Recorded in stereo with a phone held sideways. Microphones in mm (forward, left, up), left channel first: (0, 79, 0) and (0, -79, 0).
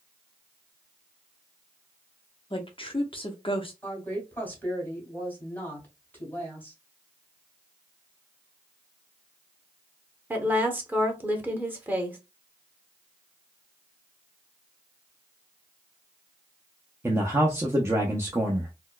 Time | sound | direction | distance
2.5 | a woman speaking | 35° left (ahead or behind) | 0.8 m
3.8 | a woman speaking | 15° left (ahead or behind) | 1.9 m
10.3 | a woman speaking | 10° right (ahead or behind) | 0.9 m
17.0 | a man speaking | 15° right (ahead or behind) | 0.5 m